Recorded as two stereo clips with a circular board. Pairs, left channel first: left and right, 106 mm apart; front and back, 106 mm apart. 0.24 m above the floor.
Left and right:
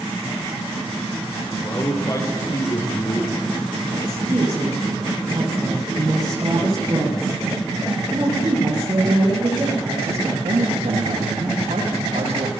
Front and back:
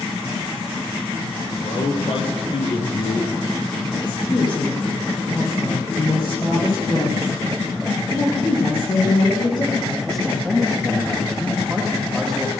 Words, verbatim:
Well, we're quite easy to do. Excuse me, that's the most smartest way. I don't think my silver made a difference. It's not bad.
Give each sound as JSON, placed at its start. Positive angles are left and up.
{"t": 1.6, "sound": "a man speaking", "azimuth_deg": 30, "distance_m": 6.0}
{"t": 3.9, "sound": "a woman speaking", "azimuth_deg": -45, "distance_m": 8.0}
{"t": 10.1, "sound": "a man speaking", "azimuth_deg": -90, "distance_m": 9.5}